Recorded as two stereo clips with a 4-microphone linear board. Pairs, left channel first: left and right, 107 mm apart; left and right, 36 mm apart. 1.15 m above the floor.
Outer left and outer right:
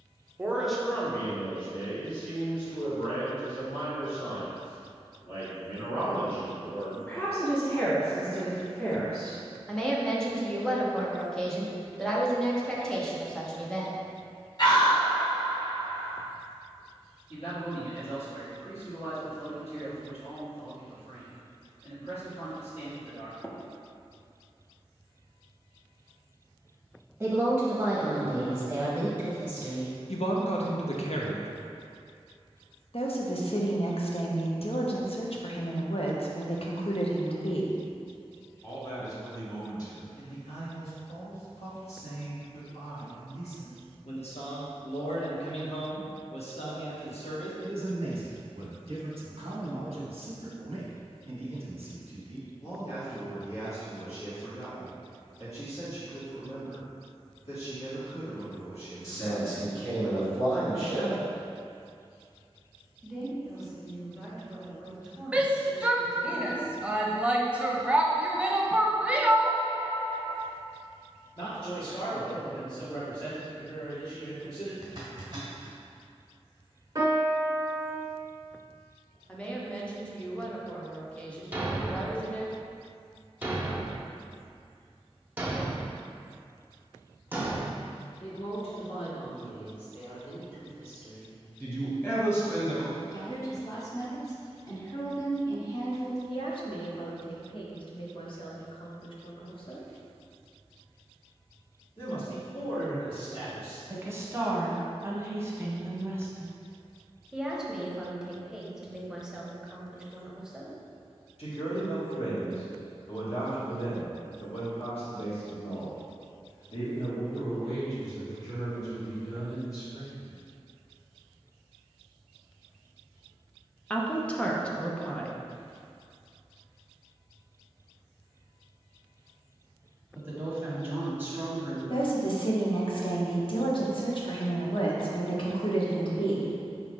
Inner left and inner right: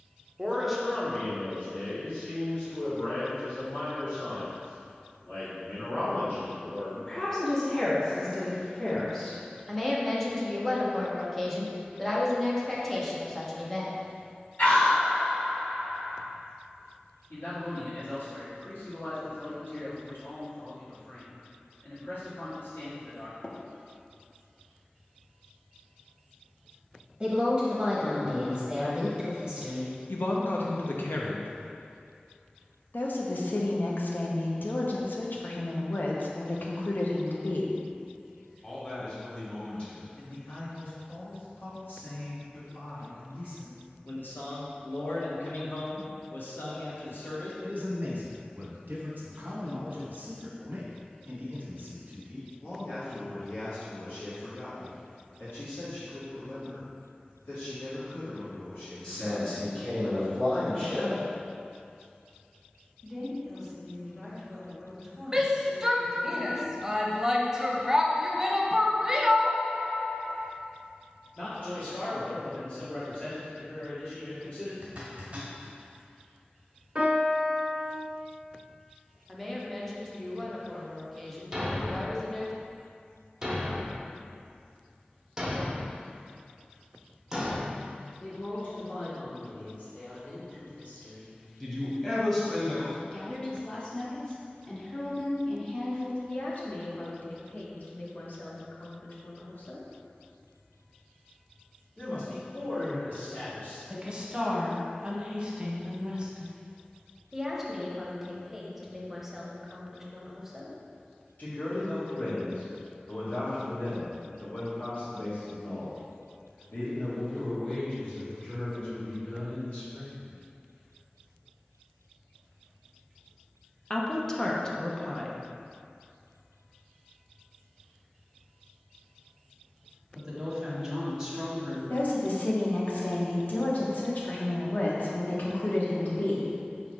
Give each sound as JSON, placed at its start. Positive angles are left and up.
{"t": 0.4, "sound": "a man speaking", "side_deg": -20, "distance_m": 0.6}
{"t": 7.1, "sound": "a woman speaking", "side_deg": 20, "distance_m": 1.8}
{"t": 9.7, "sound": "a woman speaking", "side_deg": 5, "distance_m": 0.8}
{"t": 14.6, "sound": "a scream", "side_deg": 45, "distance_m": 1.4}
{"t": 17.3, "sound": "a man speaking", "side_deg": 80, "distance_m": 1.9}
{"t": 23.4, "sound": "tapping", "side_deg": 20, "distance_m": 0.5}
{"t": 27.2, "sound": "a woman speaking", "side_deg": -20, "distance_m": 0.6}
{"t": 30.1, "sound": "a man speaking", "side_deg": 80, "distance_m": 0.5}
{"t": 32.9, "sound": "a woman speaking", "side_deg": 65, "distance_m": 0.7}
{"t": 38.6, "sound": "a man speaking", "side_deg": 35, "distance_m": 1.2}
{"t": 40.2, "sound": "a man speaking", "side_deg": 90, "distance_m": 1.6}
{"t": 44.0, "sound": "a man speaking", "side_deg": 75, "distance_m": 1.0}
{"t": 47.6, "sound": "a man speaking", "side_deg": -65, "distance_m": 1.1}
{"t": 52.6, "sound": "a man speaking", "side_deg": 80, "distance_m": 1.6}
{"t": 59.0, "sound": "a man speaking", "side_deg": 30, "distance_m": 2.0}
{"t": 63.0, "sound": "a woman speaking", "side_deg": -5, "distance_m": 1.2}
{"t": 65.3, "sound": "a shout", "side_deg": -10, "distance_m": 0.7}
{"t": 71.4, "sound": "a man speaking", "side_deg": 45, "distance_m": 0.9}
{"t": 74.8, "sound": "a zipper", "side_deg": -45, "distance_m": 1.3}
{"t": 77.0, "sound": "a piano", "side_deg": -30, "distance_m": 1.1}
{"t": 79.3, "sound": "a woman speaking", "side_deg": 10, "distance_m": 0.6}
{"t": 81.5, "sound": "a thud", "side_deg": -20, "distance_m": 0.7}
{"t": 88.2, "sound": "a woman speaking", "side_deg": 65, "distance_m": 1.7}
{"t": 91.6, "sound": "a man speaking", "side_deg": 20, "distance_m": 1.4}
{"t": 93.0, "sound": "a woman speaking", "side_deg": 35, "distance_m": 0.9}
{"t": 96.3, "sound": "a woman speaking", "side_deg": 55, "distance_m": 0.8}
{"t": 102.0, "sound": "a man speaking", "side_deg": 60, "distance_m": 1.7}
{"t": 103.9, "sound": "a woman speaking", "side_deg": -25, "distance_m": 0.8}
{"t": 107.3, "sound": "a woman speaking", "side_deg": -5, "distance_m": 0.7}
{"t": 111.4, "sound": "a man speaking", "side_deg": 65, "distance_m": 1.5}
{"t": 117.3, "sound": "a man speaking", "side_deg": 35, "distance_m": 1.9}
{"t": 123.9, "sound": "a woman speaking", "side_deg": 10, "distance_m": 0.6}
{"t": 130.2, "sound": "a woman speaking", "side_deg": -20, "distance_m": 1.3}
{"t": 131.9, "sound": "a woman speaking", "side_deg": 55, "distance_m": 0.9}